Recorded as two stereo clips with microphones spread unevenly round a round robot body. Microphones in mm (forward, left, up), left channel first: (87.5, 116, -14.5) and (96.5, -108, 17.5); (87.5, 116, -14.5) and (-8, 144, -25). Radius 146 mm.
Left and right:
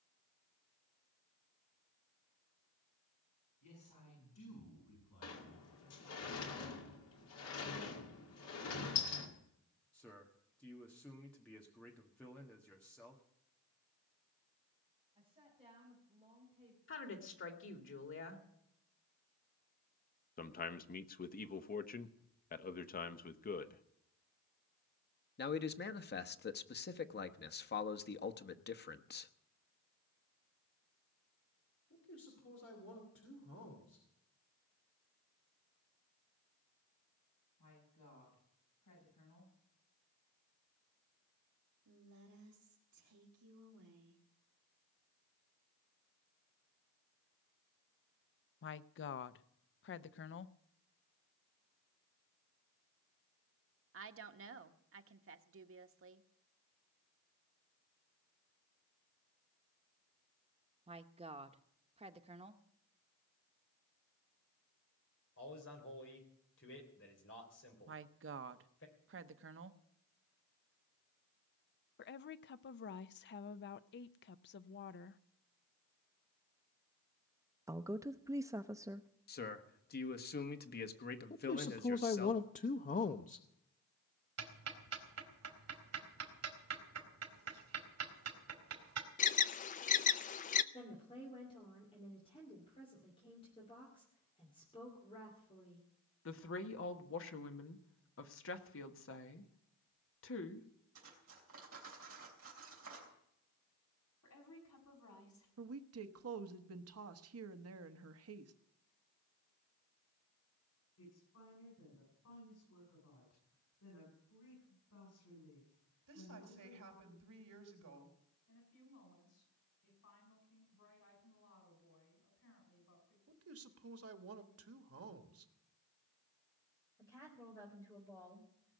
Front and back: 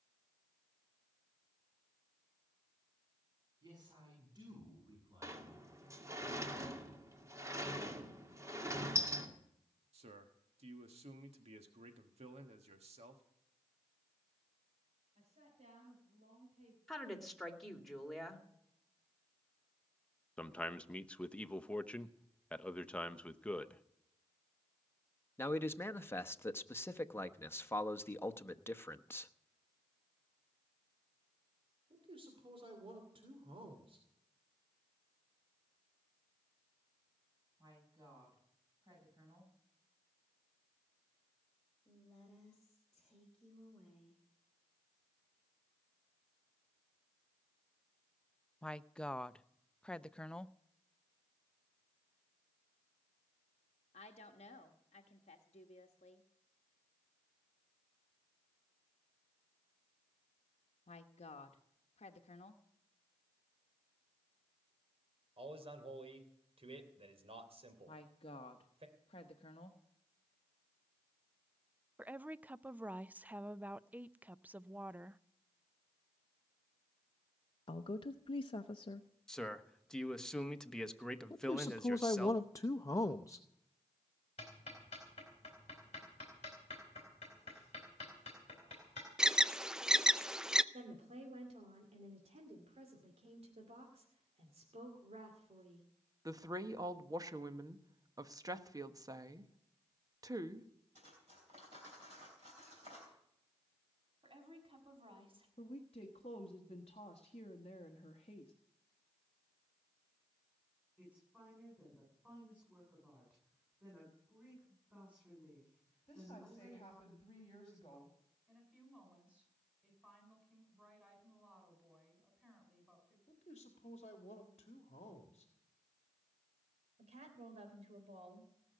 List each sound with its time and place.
3.6 s a man speaking: 115° left, 7 m
5.2 s a sliding door: 105° left, 2.5 m
9.9 s a man speaking: 175° left, 1.4 m
15.2 s a woman speaking: 160° right, 4 m
16.9 s a woman speaking: 75° left, 2.5 m
20.4 s a man speaking: 65° left, 1.0 m
25.4 s a man speaking: 55° left, 1.0 m
31.9 s a man speaking: 135° left, 3 m
37.6 s a woman speaking: 110° left, 7.5 m
41.9 s a woman speaking: 105° right, 2.5 m
48.6 s a woman speaking: 70° left, 0.6 m
53.9 s a woman speaking: 60° right, 1.1 m
60.9 s a woman speaking: 20° right, 0.9 m
65.4 s a man speaking: 145° left, 3 m
67.9 s a woman speaking: 60° right, 0.9 m
72.0 s a woman speaking: 95° left, 0.5 m
77.7 s a woman speaking: 5° right, 0.6 m
79.3 s a man speaking: 70° left, 1.3 m
81.3 s a man speaking: 45° left, 0.8 m
84.4 s ticking: 85° right, 2.5 m
89.2 s an alarm: 90° left, 0.5 m
90.7 s a woman speaking: 165° left, 2.5 m
96.2 s a woman speaking: 115° left, 1.2 m
101.0 s cutlery clinking: 135° right, 3 m
104.2 s a woman speaking: 135° left, 5.5 m
105.6 s a woman speaking: 75° right, 1.1 m
111.0 s a woman speaking: 90° left, 9 m
116.1 s a woman speaking: 90° right, 3.5 m
118.5 s a woman speaking: 85° left, 7.5 m
123.3 s a man speaking: 70° right, 1.6 m
127.0 s a woman speaking: 175° left, 3.5 m